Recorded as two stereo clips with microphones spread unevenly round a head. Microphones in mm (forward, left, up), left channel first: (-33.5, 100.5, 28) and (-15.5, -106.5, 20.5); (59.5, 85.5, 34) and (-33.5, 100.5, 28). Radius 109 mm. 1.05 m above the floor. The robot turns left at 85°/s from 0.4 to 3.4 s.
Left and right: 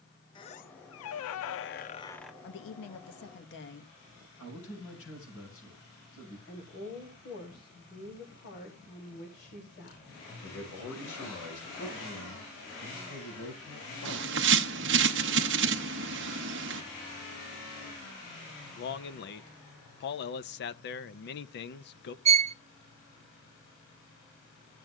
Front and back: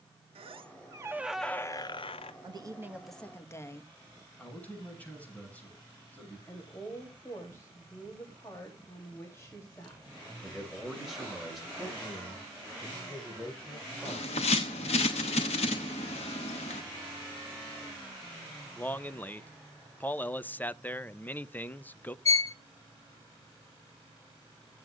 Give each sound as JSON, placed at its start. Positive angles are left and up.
{"t": 0.3, "sound": "a squeak", "azimuth_deg": 165, "distance_m": 0.7}
{"t": 2.4, "sound": "a woman speaking", "azimuth_deg": 140, "distance_m": 1.2}
{"t": 4.4, "sound": "a man speaking", "azimuth_deg": 65, "distance_m": 6.5}
{"t": 6.5, "sound": "a woman speaking", "azimuth_deg": 55, "distance_m": 3.0}
{"t": 10.4, "sound": "a man speaking", "azimuth_deg": 85, "distance_m": 7.0}
{"t": 11.8, "sound": "a man speaking", "azimuth_deg": 70, "distance_m": 6.0}
{"t": 14.1, "sound": "a bird", "azimuth_deg": -45, "distance_m": 0.9}
{"t": 18.8, "sound": "a man speaking", "azimuth_deg": 65, "distance_m": 0.6}
{"t": 22.2, "sound": "a violin", "azimuth_deg": -50, "distance_m": 0.5}